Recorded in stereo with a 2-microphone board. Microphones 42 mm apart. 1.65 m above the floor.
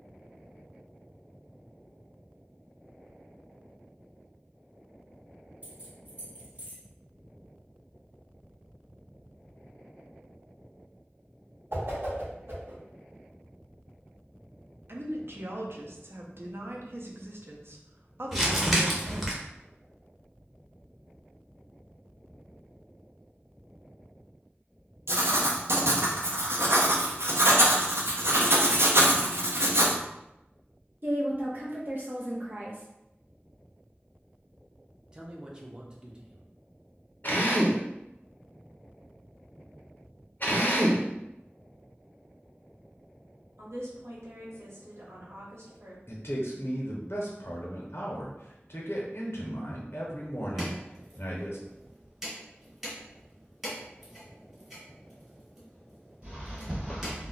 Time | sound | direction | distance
5.6 | keys jangling | 30° right (ahead or behind) | 0.9 m
11.7 | a whoosh | 55° right (ahead or behind) | 1.0 m
14.9 | a woman speaking | 65° right (ahead or behind) | 0.5 m
18.3 | crumpling | 5° right (ahead or behind) | 0.6 m
25.1 | writing | 70° right (ahead or behind) | 0.5 m
31.0 | a woman speaking | 45° right (ahead or behind) | 0.7 m
35.1 | a man speaking | 20° right (ahead or behind) | 0.6 m
37.2 | a drill | 45° left (ahead or behind) | 0.9 m
43.6 | a woman speaking | 85° right | 1.1 m
46.1 | a man speaking | 70° left (ahead or behind) | 0.8 m
50.6 | chopping | 5° right (ahead or behind) | 1.7 m
56.2 | footsteps | 20° right (ahead or behind) | 1.7 m